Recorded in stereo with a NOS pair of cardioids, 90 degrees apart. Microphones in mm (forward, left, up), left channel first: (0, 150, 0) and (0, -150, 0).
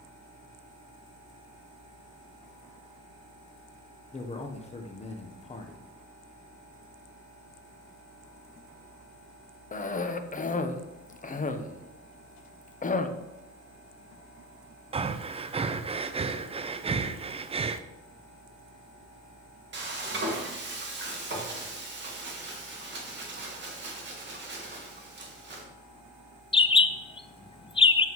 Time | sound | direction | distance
4.1 | a man speaking | 20° left | 1.0 m
9.7 | a cough | 25° left | 0.9 m
14.9 | breathing | 20° right | 0.5 m
19.7 | frying | 35° right | 2.5 m
26.5 | a bird | 15° left | 0.5 m